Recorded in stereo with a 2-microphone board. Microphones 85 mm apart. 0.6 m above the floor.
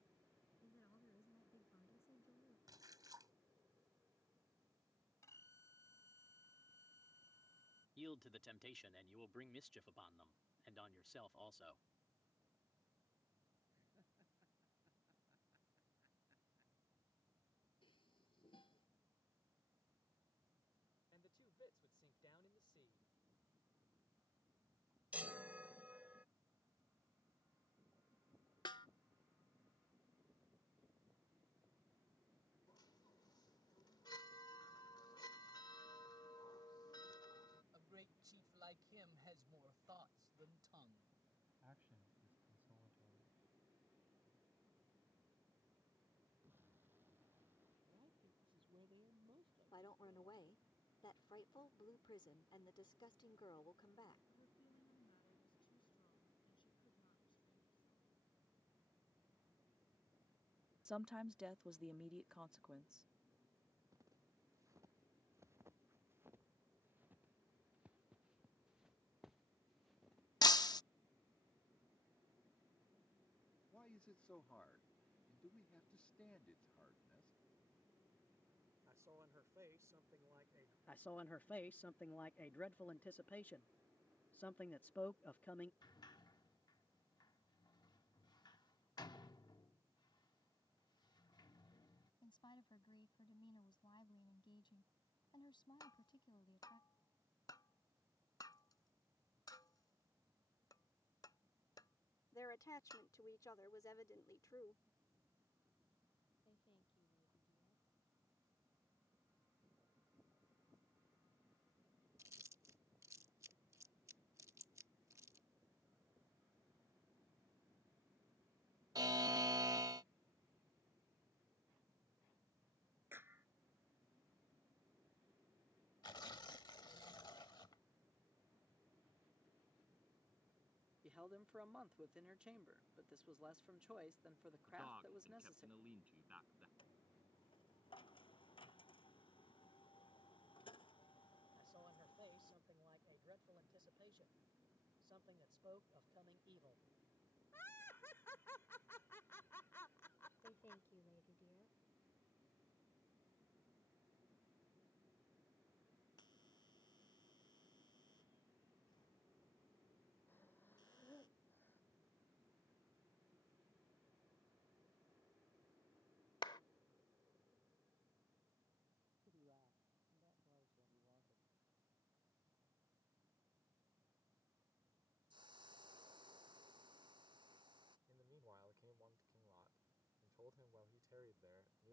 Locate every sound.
0.6 s a woman speaking: 30° left (ahead or behind)
2.7 s a splash: 45° right (ahead or behind)
5.2 s a violin: 35° left (ahead or behind)
8.0 s a man speaking: centre (ahead or behind)
13.7 s laughter: 40° right (ahead or behind)
17.8 s dishes clattering: 85° left
21.1 s a man speaking: 65° left (ahead or behind)
25.1 s a chime: 15° right (ahead or behind)
28.6 s a snare drum: 70° left (ahead or behind)
32.7 s a chime: 60° left (ahead or behind)
37.7 s a man speaking: 50° right (ahead or behind)
41.6 s a man speaking: 20° right (ahead or behind)
46.4 s an explosion: 25° right (ahead or behind)
47.9 s a man speaking: 75° right (ahead or behind)
49.7 s a woman speaking: 60° left (ahead or behind)
54.3 s a woman speaking: 75° left (ahead or behind)
60.9 s a woman speaking: 10° right (ahead or behind)
63.9 s footsteps: 45° right (ahead or behind); by 70.3 s 5° left (ahead or behind)
70.4 s breaking glass: 50° left (ahead or behind)
73.7 s a man speaking: 15° left (ahead or behind)
78.9 s a man speaking: 35° right (ahead or behind)
80.9 s a man speaking: 20° left (ahead or behind)
85.8 s a sliding door: 55° left (ahead or behind)
92.2 s a woman speaking: 65° left (ahead or behind)
95.8 s tapping: 50° left (ahead or behind)
102.3 s a woman speaking: 40° left (ahead or behind)
106.5 s a woman speaking: 85° left
112.2 s chewing: 35° right (ahead or behind)
119.0 s a buzzer: 50° right (ahead or behind)
123.1 s a clap: 25° right (ahead or behind)
126.0 s tearing paper: 60° left (ahead or behind)
131.0 s a man speaking: 10° right (ahead or behind)
134.7 s a man speaking: 15° right (ahead or behind)
136.8 s a dropped coin: 85° left
141.6 s a man speaking: 70° right (ahead or behind)
147.5 s laughter: 30° left (ahead or behind)
150.4 s a woman speaking: 25° left (ahead or behind)
156.2 s a bell: 60° left (ahead or behind)
160.3 s breathing: 25° left (ahead or behind)
166.4 s a clap: 65° left (ahead or behind)
169.3 s a man speaking: 70° right (ahead or behind)
175.3 s a hiss: 65° right (ahead or behind)
178.1 s a man speaking: 45° right (ahead or behind)